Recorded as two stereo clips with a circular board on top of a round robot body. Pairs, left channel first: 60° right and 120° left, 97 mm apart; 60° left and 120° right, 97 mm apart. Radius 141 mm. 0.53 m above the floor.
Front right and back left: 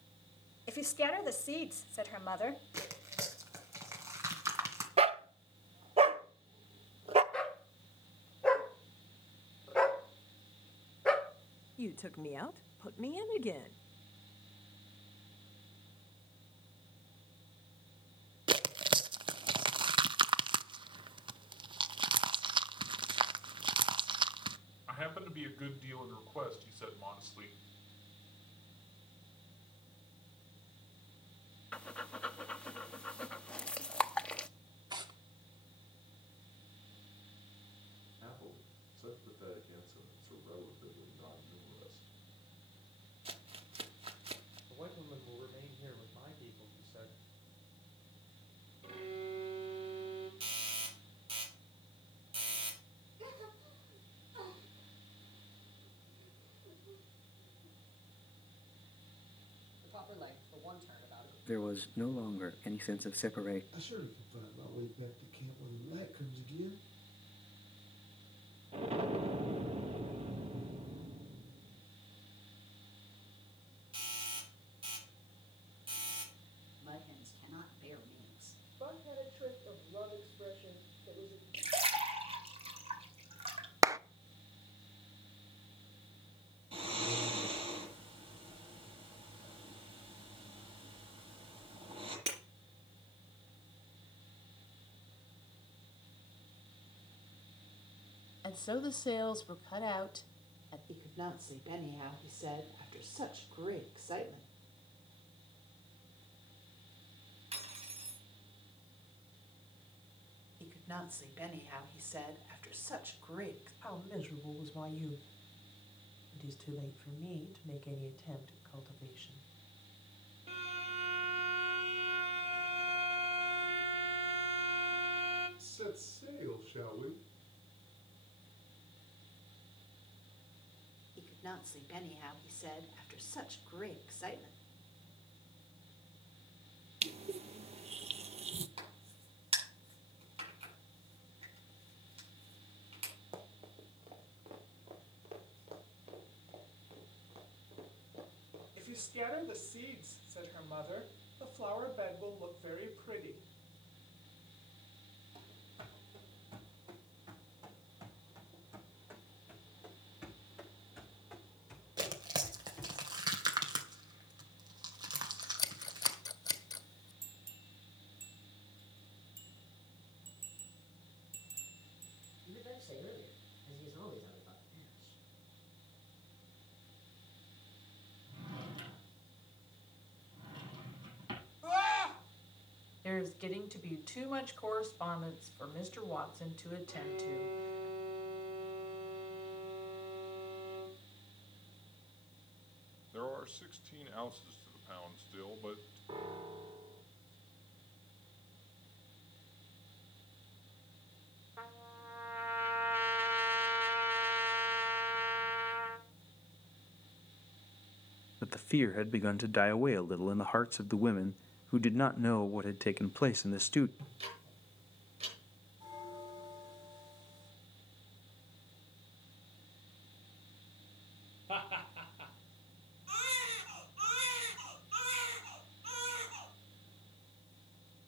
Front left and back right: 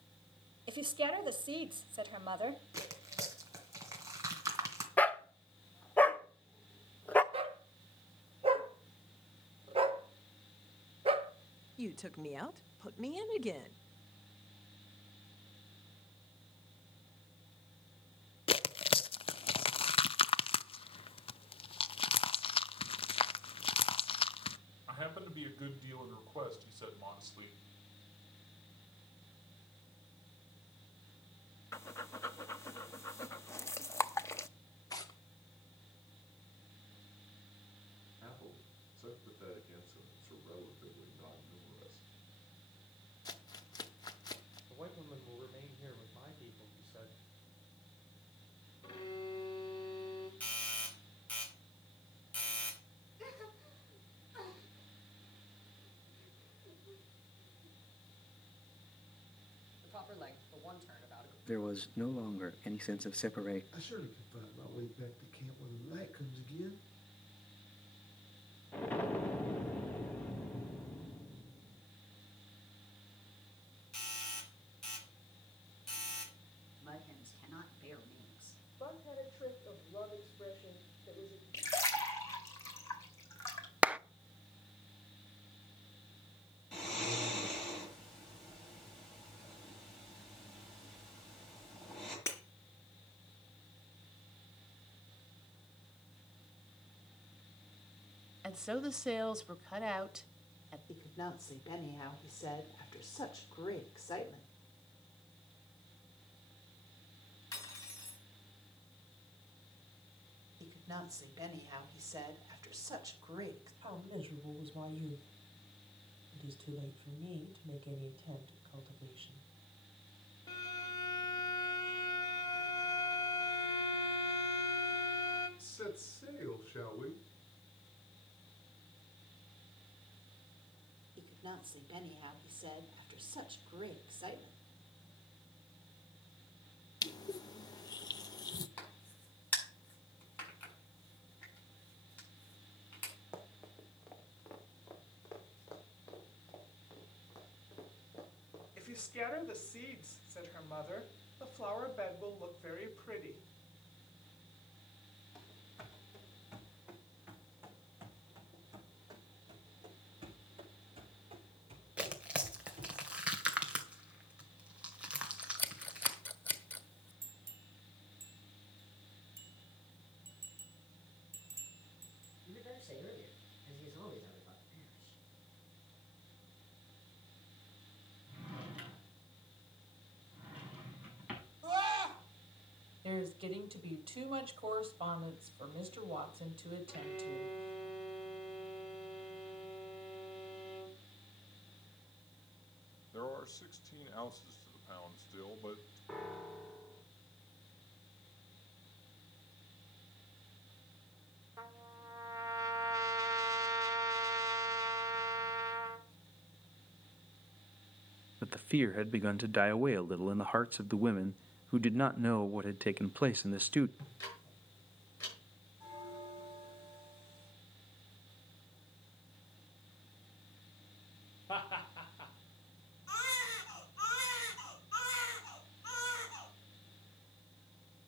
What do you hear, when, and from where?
0.7 s a woman speaking: 115° right, 1.8 m
2.7 s tearing paper: straight behind, 2.5 m
5.0 s a dog barking: 135° left, 0.8 m
7.3 s a dog barking: 145° right, 1.4 m
11.8 s a woman speaking: 30° right, 0.7 m
18.5 s tearing paper: 85° left, 0.5 m
24.9 s a man speaking: 165° right, 4.5 m
31.7 s breathing: 15° left, 0.9 m
34.9 s tearing paper: 100° left, 1.5 m
38.2 s a man speaking: 160° left, 7.5 m
43.2 s crumpling: 105° left, 1.5 m
44.7 s a man speaking: 160° left, 3.5 m
48.8 s a violin: 115° left, 2.5 m
50.4 s a doorbell: 135° left, 4.5 m
53.2 s a gasp: 150° left, 3 m
59.8 s a man speaking: 150° left, 5 m
61.5 s a man speaking: 5° right, 0.9 m
63.7 s a man speaking: 135° left, 7.5 m
68.7 s an explosion: 135° left, 1.8 m
73.9 s a doorbell: 145° left, 7.5 m
76.8 s a woman speaking: 135° left, 7 m
78.8 s a woman speaking: 110° left, 3 m
81.5 s a splash: 120° left, 3.5 m
83.8 s a clap: 165° left, 0.7 m
86.7 s snoring: 145° left, 9.5 m
92.3 s breaking glass: 125° left, 2.5 m
98.4 s a woman speaking: 35° right, 1.3 m
100.9 s a woman speaking: 110° left, 2 m
107.5 s cutlery clinking: 120° left, 5 m
110.6 s a woman speaking: 175° right, 4 m
113.8 s a woman speaking: 145° right, 4 m
120.5 s a violin: 110° left, 1.4 m
125.6 s a man speaking: 130° left, 6 m
131.2 s a woman speaking: 135° right, 2.5 m
137.0 s crushing: 110° left, 0.7 m
138.8 s a crack: 130° left, 8 m
143.3 s running footsteps: 160° left, 1.8 m; by 148.7 s 115° left, 8 m
148.8 s a woman speaking: 135° left, 4.5 m
155.3 s running footsteps: 145° left, 3 m; by 163.0 s 135° right, 4 m
162.0 s tearing paper: 165° left, 2.5 m
165.4 s scissors: 10° right, 1.2 m
167.2 s a bell: straight behind, 0.9 m
172.4 s a man speaking: 165° left, 7 m
178.3 s a drawer: 160° left, 8 m
181.6 s a scream: 160° right, 4.5 m
183.0 s a woman speaking: 140° right, 3.5 m
186.9 s a violin: 155° left, 3.5 m
193.1 s a man speaking: 45° left, 1.5 m
196.1 s a piano: 145° left, 1.8 m
201.6 s a trumpet: 175° right, 1.8 m
208.4 s a man speaking: 80° right, 0.6 m
214.0 s ticking: 125° left, 7 m
215.8 s a bell: 160° left, 6 m
221.5 s laughter: 110° left, 4 m
223.1 s a baby crying: 120° left, 6 m